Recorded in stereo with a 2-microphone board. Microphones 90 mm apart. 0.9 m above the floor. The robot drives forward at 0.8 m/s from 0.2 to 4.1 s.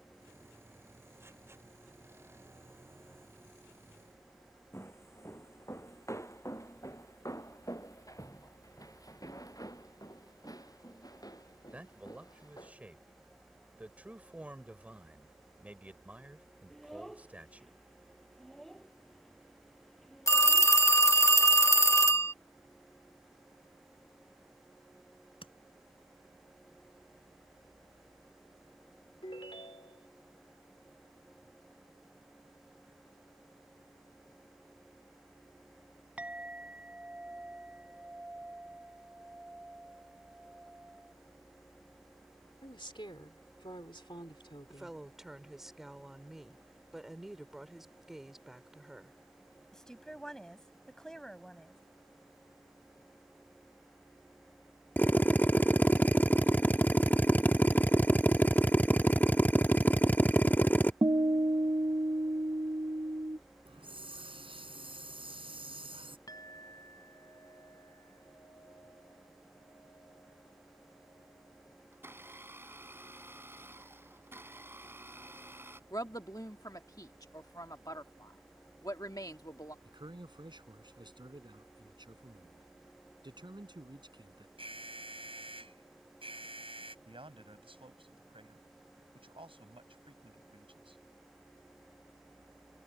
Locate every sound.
4.7 s footsteps: 30° left (ahead or behind); by 12.7 s 45° left (ahead or behind)
11.7 s a man speaking: 15° right (ahead or behind)
16.7 s a child speaking: 5° left (ahead or behind)
20.3 s a phone ringing: 35° left (ahead or behind)
25.4 s tapping: 80° left
29.2 s a ringtone: 75° left (ahead or behind)
36.2 s a clink: 15° right (ahead or behind)
42.6 s a woman speaking: 65° left (ahead or behind)
44.7 s a woman speaking: 5° right (ahead or behind)
49.7 s a woman speaking: 5° left (ahead or behind)
55.0 s a drill: 20° left (ahead or behind)
61.0 s a guitar: 50° right (ahead or behind)
63.6 s a hiss: 75° right (ahead or behind)
66.3 s a clink: 45° left (ahead or behind)
71.9 s a blender: 25° right (ahead or behind)
75.9 s a woman speaking: 40° left (ahead or behind)
79.8 s a man speaking: 55° right (ahead or behind)
84.6 s an alarm: 80° right
87.0 s a man speaking: 75° right (ahead or behind)